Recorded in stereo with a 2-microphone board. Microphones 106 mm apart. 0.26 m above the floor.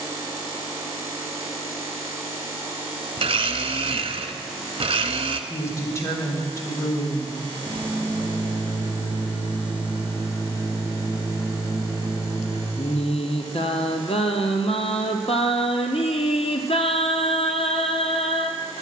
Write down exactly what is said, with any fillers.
He is determined to rule. Ni sa ga ma pa ni sa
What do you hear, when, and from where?
3.2 s a blender: 65° right (ahead or behind), 0.9 m
5.5 s a woman speaking: 30° left (ahead or behind), 1.4 m
7.7 s a microwave: 10° right (ahead or behind), 5 m
12.8 s singing: 75° left (ahead or behind), 1.1 m